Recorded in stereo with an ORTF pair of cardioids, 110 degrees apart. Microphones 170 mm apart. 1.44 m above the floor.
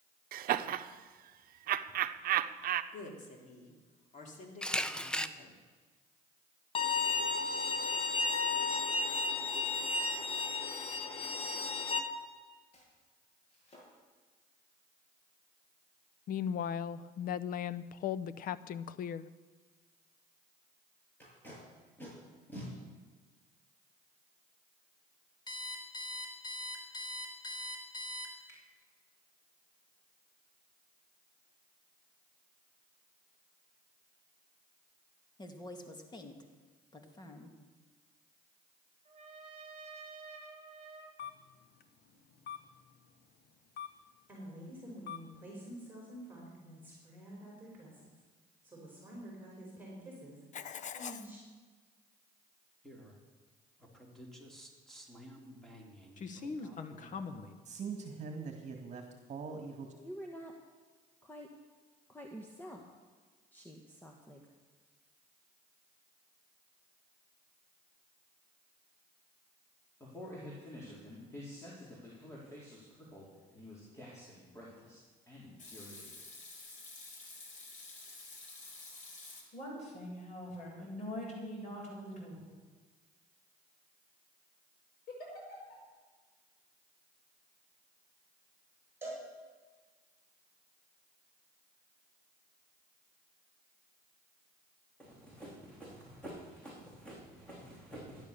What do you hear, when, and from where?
0.3 s laughter: 65° right, 0.9 m
2.9 s a woman speaking: 45° left, 3.5 m
4.6 s a camera shutter: 5° left, 0.7 m
6.8 s a violin: 35° left, 1.6 m
12.7 s chopping: 35° left, 8 m
16.3 s a woman speaking: 60° left, 0.7 m
21.2 s tape being pulled: 10° left, 8 m
25.5 s an alarm clock: 25° left, 3.5 m
28.5 s a finger snap: 15° left, 5.5 m
35.4 s a woman speaking: 25° left, 2 m
39.0 s a trumpet: 35° right, 3.5 m
41.2 s a camera shutter: 70° left, 1.1 m
44.3 s a woman speaking: 10° right, 5 m
50.5 s writing: 45° left, 0.7 m
52.8 s a man speaking: straight ahead, 3.5 m
56.2 s a man speaking: 50° left, 1.6 m
57.6 s a man speaking: 45° right, 2 m
60.0 s a woman speaking: 10° left, 1.6 m
70.0 s a man speaking: 15° left, 4 m
75.6 s a running tap: 45° left, 4 m
79.5 s a woman speaking: 45° left, 8 m
85.1 s a giggle: 65° left, 6 m
89.0 s a cowbell: 15° right, 8 m
95.0 s running footsteps: 5° left, 6.5 m